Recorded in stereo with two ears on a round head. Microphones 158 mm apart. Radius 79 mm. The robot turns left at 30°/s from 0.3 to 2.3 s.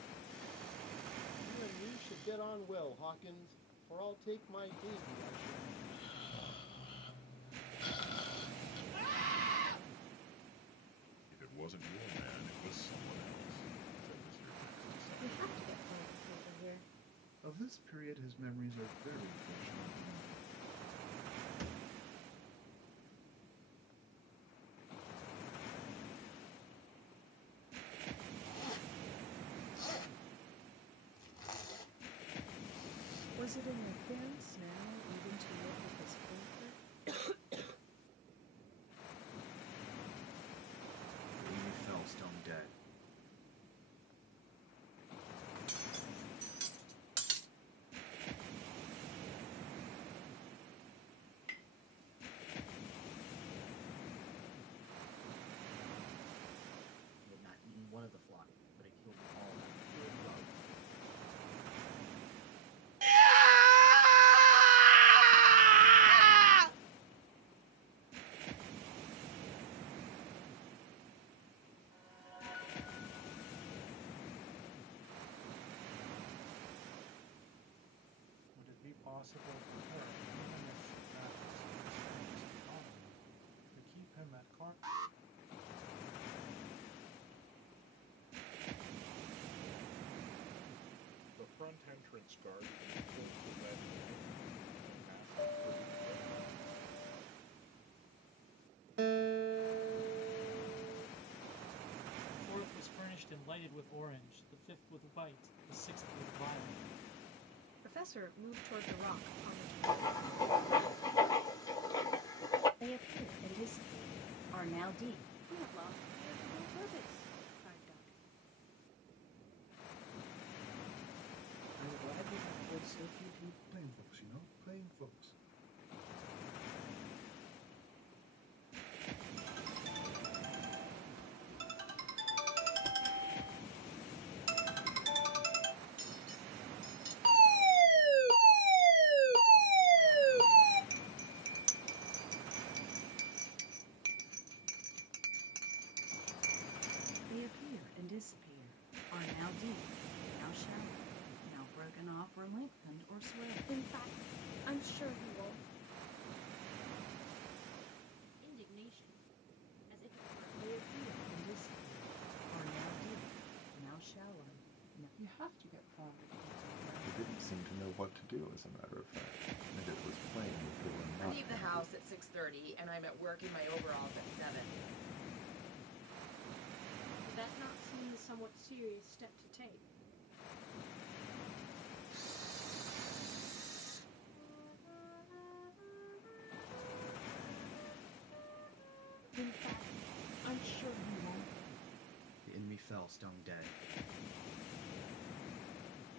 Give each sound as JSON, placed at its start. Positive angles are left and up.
{"t": 1.4, "sound": "a man speaking", "side_deg": 55, "distance_m": 0.7}
{"t": 5.8, "sound": "snoring", "side_deg": 30, "distance_m": 0.8}
{"t": 8.9, "sound": "a scream", "side_deg": -55, "distance_m": 2.5}
{"t": 11.3, "sound": "a man speaking", "side_deg": 55, "distance_m": 0.6}
{"t": 15.2, "sound": "a woman speaking", "side_deg": -60, "distance_m": 1.9}
{"t": 17.4, "sound": "a man speaking", "side_deg": -60, "distance_m": 1.3}
{"t": 21.6, "sound": "a thud", "side_deg": -55, "distance_m": 1.6}
{"t": 28.4, "sound": "a zipper", "side_deg": 25, "distance_m": 1.1}
{"t": 33.4, "sound": "a woman speaking", "side_deg": -45, "distance_m": 0.6}
{"t": 37.1, "sound": "a cough", "side_deg": -35, "distance_m": 1.0}
{"t": 41.4, "sound": "a man speaking", "side_deg": -70, "distance_m": 1.1}
{"t": 45.5, "sound": "cutlery clinking", "side_deg": -70, "distance_m": 1.8}
{"t": 51.5, "sound": "tapping", "side_deg": -35, "distance_m": 1.5}
{"t": 57.2, "sound": "a man speaking", "side_deg": -75, "distance_m": 1.4}
{"t": 63.0, "sound": "a scream", "side_deg": -45, "distance_m": 0.5}
{"t": 71.9, "sound": "a whoosh", "side_deg": -10, "distance_m": 1.4}
{"t": 78.5, "sound": "a man speaking", "side_deg": -35, "distance_m": 1.4}
{"t": 84.8, "sound": "an alarm", "side_deg": -20, "distance_m": 0.8}
{"t": 91.4, "sound": "a man speaking", "side_deg": -45, "distance_m": 0.9}
{"t": 95.4, "sound": "a piano", "side_deg": 40, "distance_m": 0.6}
{"t": 99.0, "sound": "a guitar", "side_deg": -60, "distance_m": 1.8}
{"t": 102.3, "sound": "a man speaking", "side_deg": 35, "distance_m": 0.8}
{"t": 107.8, "sound": "a woman speaking", "side_deg": -50, "distance_m": 0.9}
{"t": 109.8, "sound": "writing", "side_deg": 20, "distance_m": 0.5}
{"t": 112.8, "sound": "a woman speaking", "side_deg": 5, "distance_m": 1.4}
{"t": 115.5, "sound": "a woman speaking", "side_deg": -5, "distance_m": 1.0}
{"t": 121.8, "sound": "a man speaking", "side_deg": -60, "distance_m": 2.5}
{"t": 123.7, "sound": "a man speaking", "side_deg": -65, "distance_m": 2.0}
{"t": 129.4, "sound": "a ringtone", "side_deg": -55, "distance_m": 1.8}
{"t": 135.8, "sound": "cutlery clinking", "side_deg": -70, "distance_m": 1.9}
{"t": 137.2, "sound": "a fire alarm", "side_deg": -50, "distance_m": 1.6}
{"t": 140.9, "sound": "cutlery clinking", "side_deg": -25, "distance_m": 0.6}
{"t": 147.3, "sound": "a woman speaking", "side_deg": -75, "distance_m": 1.3}
{"t": 153.7, "sound": "a woman speaking", "side_deg": 15, "distance_m": 0.9}
{"t": 158.2, "sound": "a woman speaking", "side_deg": -80, "distance_m": 1.6}
{"t": 160.6, "sound": "a woman speaking", "side_deg": 25, "distance_m": 0.6}
{"t": 165.2, "sound": "a woman speaking", "side_deg": -30, "distance_m": 1.6}
{"t": 167.0, "sound": "a man speaking", "side_deg": 10, "distance_m": 1.2}
{"t": 171.2, "sound": "a woman speaking", "side_deg": -80, "distance_m": 1.6}
{"t": 177.2, "sound": "a woman speaking", "side_deg": -75, "distance_m": 1.6}
{"t": 182.1, "sound": "a camera shutter", "side_deg": -20, "distance_m": 1.0}
{"t": 184.3, "sound": "a flute", "side_deg": 20, "distance_m": 1.1}
{"t": 189.4, "sound": "a woman speaking", "side_deg": 45, "distance_m": 0.8}
{"t": 192.5, "sound": "a man speaking", "side_deg": -70, "distance_m": 0.9}